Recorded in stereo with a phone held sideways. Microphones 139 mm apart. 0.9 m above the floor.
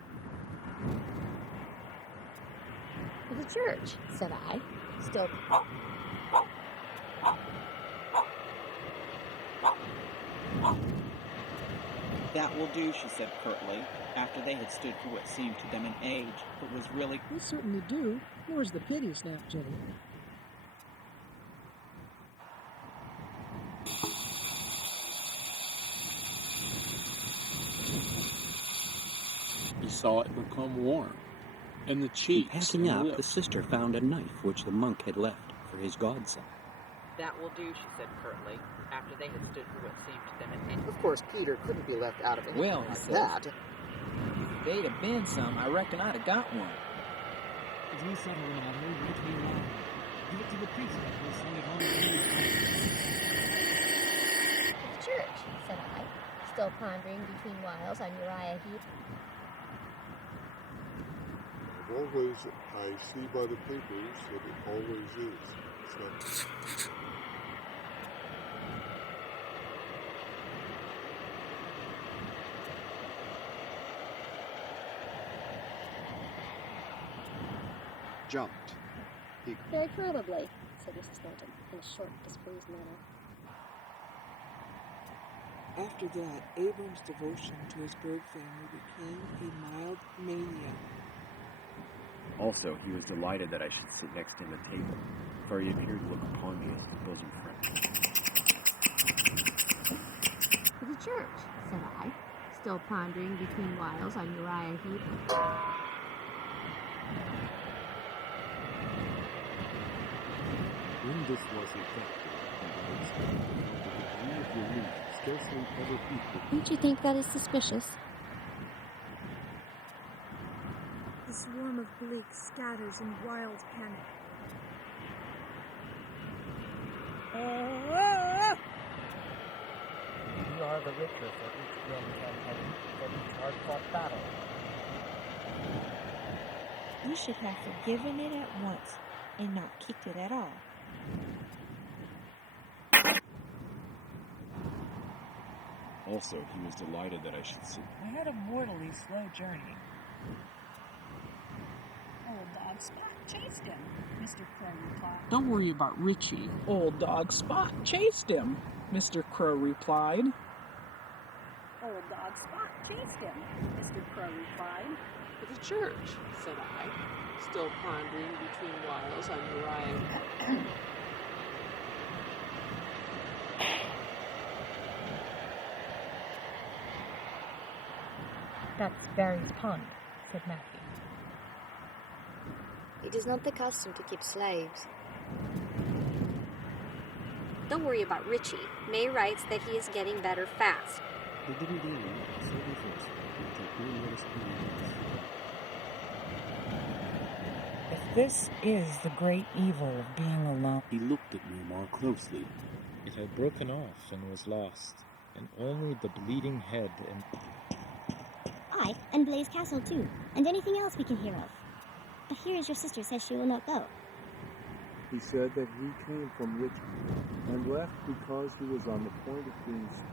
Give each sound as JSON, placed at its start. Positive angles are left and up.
{"t": 3.3, "sound": "a woman speaking", "side_deg": -30}
{"t": 5.5, "sound": "a dog barking", "side_deg": 55}
{"t": 12.3, "sound": "a woman speaking", "side_deg": 55}
{"t": 17.3, "sound": "a man speaking", "side_deg": 40}
{"t": 23.9, "sound": "frying", "side_deg": 45}
{"t": 29.8, "sound": "a man speaking", "side_deg": -50}
{"t": 32.3, "sound": "a man speaking", "side_deg": -55}
{"t": 37.1, "sound": "a woman speaking", "side_deg": -10}
{"t": 40.9, "sound": "a man speaking", "side_deg": -30}
{"t": 42.5, "sound": "a man speaking", "side_deg": -45}
{"t": 47.9, "sound": "a man speaking", "side_deg": 65}
{"t": 51.8, "sound": "a blender", "side_deg": 85}
{"t": 54.8, "sound": "a woman speaking", "side_deg": 0}
{"t": 61.7, "sound": "a man speaking", "side_deg": 70}
{"t": 66.2, "sound": "writing", "side_deg": 5}
{"t": 78.3, "sound": "a man speaking", "side_deg": 5}
{"t": 79.7, "sound": "a woman speaking", "side_deg": 40}
{"t": 85.8, "sound": "a woman speaking", "side_deg": -55}
{"t": 92.4, "sound": "a man speaking", "side_deg": 15}
{"t": 97.6, "sound": "scissors", "side_deg": 70}
{"t": 100.8, "sound": "a woman speaking", "side_deg": 0}
{"t": 105.3, "sound": "a snare drum", "side_deg": -30}
{"t": 111.0, "sound": "a man speaking", "side_deg": 70}
{"t": 116.5, "sound": "a woman speaking", "side_deg": 35}
{"t": 121.3, "sound": "a woman speaking", "side_deg": 15}
{"t": 127.3, "sound": "a scream", "side_deg": 15}
{"t": 130.5, "sound": "a man speaking", "side_deg": 15}
{"t": 137.0, "sound": "a woman speaking", "side_deg": -55}
{"t": 142.9, "sound": "writing", "side_deg": -15}
{"t": 146.1, "sound": "a man speaking", "side_deg": 60}
{"t": 148.0, "sound": "a woman speaking", "side_deg": 75}
{"t": 152.2, "sound": "a woman speaking", "side_deg": 75}
{"t": 155.3, "sound": "a woman speaking", "side_deg": 40}
{"t": 156.7, "sound": "a woman speaking", "side_deg": 45}
{"t": 161.8, "sound": "a woman speaking", "side_deg": -15}
{"t": 165.4, "sound": "a woman speaking", "side_deg": 5}
{"t": 170.1, "sound": "a cough", "side_deg": 85}
{"t": 173.6, "sound": "a gunshot", "side_deg": 5}
{"t": 178.8, "sound": "a woman speaking", "side_deg": 10}
{"t": 183.0, "sound": "a woman speaking", "side_deg": -70}
{"t": 187.7, "sound": "a woman speaking", "side_deg": 0}
{"t": 191.5, "sound": "a man speaking", "side_deg": 65}
{"t": 197.9, "sound": "a woman speaking", "side_deg": 60}
{"t": 200.9, "sound": "a man speaking", "side_deg": -60}
{"t": 203.1, "sound": "a man speaking", "side_deg": 65}
{"t": 207.3, "sound": "knocking", "side_deg": 55}
{"t": 208.7, "sound": "a woman speaking", "side_deg": 50}
{"t": 215.1, "sound": "a man speaking", "side_deg": -20}